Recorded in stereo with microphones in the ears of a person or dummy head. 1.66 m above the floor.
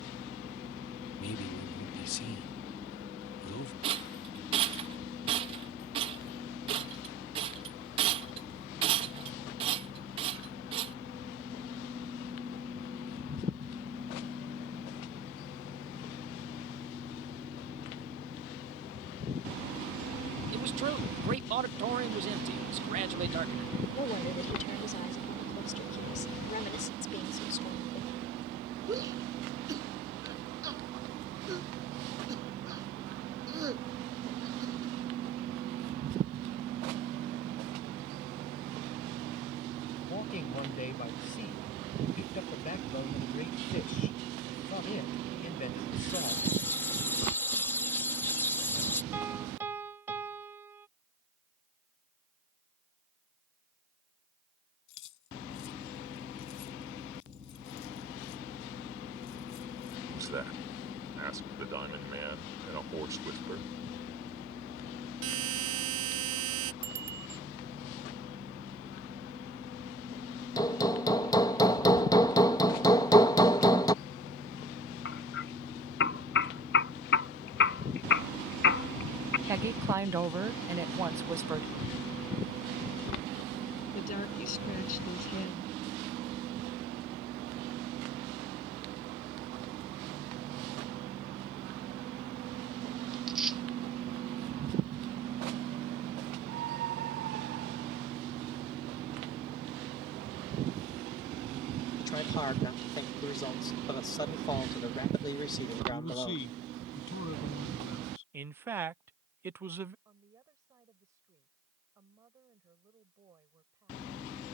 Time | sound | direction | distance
1.2 | a man speaking | 85° left | ?
3.8 | a rattle | 30° right (ahead or behind) | ?
20.5 | a man speaking | 40° right (ahead or behind) | ?
23.9 | a woman speaking | 45° left (ahead or behind) | ?
28.9 | a shout | 20° right (ahead or behind) | ?
40.1 | a man speaking | 40° left (ahead or behind) | ?
46.1 | a bird | 10° left (ahead or behind) | ?
49.1 | a piano | 10° right (ahead or behind) | ?
54.9 | keys jangling | 70° left (ahead or behind) | ?
60.1 | a man speaking | 20° right (ahead or behind) | ?
65.2 | a buzzer | 80° right | ?
66.8 | a bicycle bell | 10° right (ahead or behind) | ?
70.6 | hammering | 20° left (ahead or behind) | ?
75.0 | hammering | 65° left (ahead or behind) | ?
79.5 | a woman speaking | 15° right (ahead or behind) | ?
84.0 | a woman speaking | 50° left (ahead or behind) | ?
93.1 | tearing paper | centre (ahead or behind) | ?
96.5 | a scream | 55° right (ahead or behind) | ?
102.0 | a man speaking | 25° left (ahead or behind) | ?
105.9 | a man speaking | 65° left (ahead or behind) | ?
108.3 | a man speaking | 10° right (ahead or behind) | ?
110.0 | a woman speaking | 20° right (ahead or behind) | ?